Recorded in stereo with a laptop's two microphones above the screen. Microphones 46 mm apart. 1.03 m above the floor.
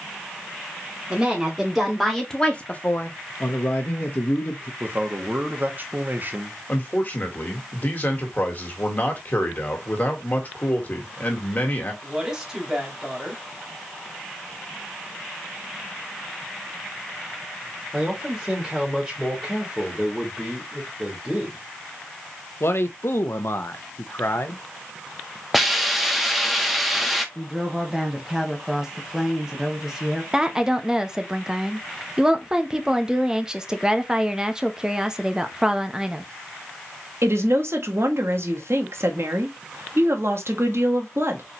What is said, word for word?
The men have been done by it twice before. On arriving at the root of without a word of explanation. Unfortunately, these enterprises were not carried out without much cruelty and many acts. What is too bad, daughter? I often think how much more careful they would be if they did. What a fool am I, he cried. We drove our band of cattle across the plains and over the Sierra. That I don't know, said Brinkiron. You won't find people unduly anxious to gratify your natural curiosity about Frau von Einem. It is no such wonder as you think, said Mary. You have lost a good deal of blood.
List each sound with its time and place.
1.1 s a woman speaking: 15° right (ahead or behind), 2.5 m; by 3.1 s 60° left (ahead or behind), 1.2 m
3.4 s a man speaking: 45° left (ahead or behind), 0.8 m
4.8 s a man speaking: 45° right (ahead or behind), 1.5 m
6.7 s a man speaking: 40° left (ahead or behind), 1.4 m
12.0 s a woman speaking: 5° right (ahead or behind), 3 m
17.9 s a man speaking: 5° left (ahead or behind), 2.5 m
22.6 s a man speaking: 60° left (ahead or behind), 0.7 m
25.5 s a hiss: 5° right (ahead or behind), 0.6 m
27.4 s a woman speaking: 10° right (ahead or behind), 1.2 m
30.3 s a woman speaking: 15° right (ahead or behind), 1.0 m
37.2 s a woman speaking: 65° right (ahead or behind), 1.4 m